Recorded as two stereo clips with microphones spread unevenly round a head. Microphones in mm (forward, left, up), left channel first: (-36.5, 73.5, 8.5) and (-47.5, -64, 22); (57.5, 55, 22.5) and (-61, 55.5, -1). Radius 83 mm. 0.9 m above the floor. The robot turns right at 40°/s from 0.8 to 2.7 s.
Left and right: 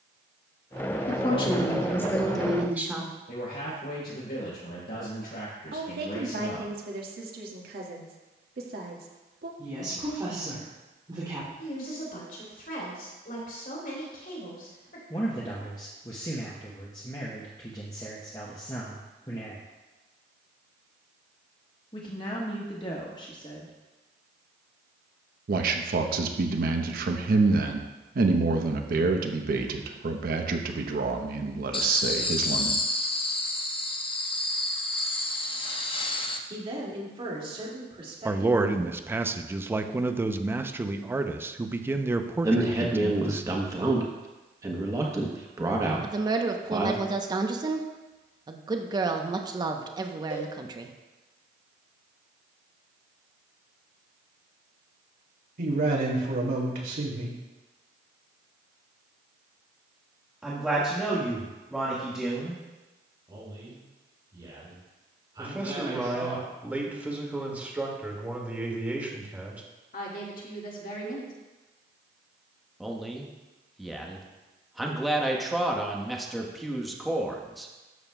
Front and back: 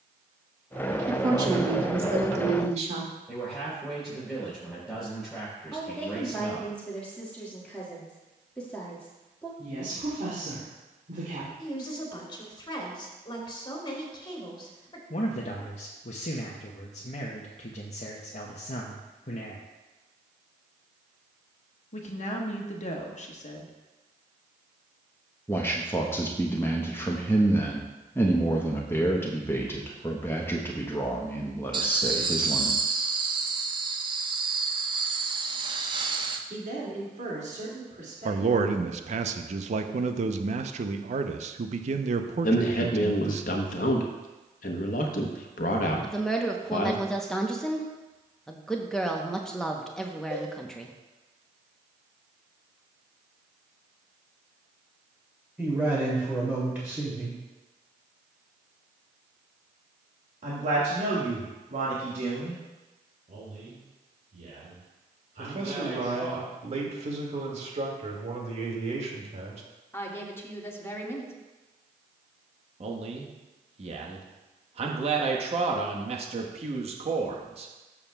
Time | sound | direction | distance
1.1 | a woman speaking | 120° left | 1.9 m
3.3 | a man speaking | 95° left | 3.5 m
5.7 | a woman speaking | 90° right | 1.6 m
9.6 | a woman speaking | 155° right | 3 m
11.6 | a woman speaking | 55° left | 3 m
15.1 | a man speaking | 25° left | 0.9 m
21.9 | a woman speaking | 25° left | 1.3 m
25.5 | a man speaking | 80° right | 0.9 m
31.7 | laughter | 135° left | 1.1 m
36.5 | a man speaking | 145° right | 2.5 m
38.2 | a man speaking | 170° right | 0.7 m
42.4 | a man speaking | 20° right | 1.0 m
46.0 | a woman speaking | 110° right | 0.7 m
50.3 | a cowbell | 120° right | 4 m
55.6 | a man speaking | 105° right | 2.5 m
60.4 | a man speaking | straight behind | 1.7 m
63.3 | a man speaking | 155° right | 3.5 m
65.4 | a man speaking | 175° right | 1.8 m
69.9 | a woman speaking | 75° left | 1.8 m
72.8 | a man speaking | 175° left | 1.2 m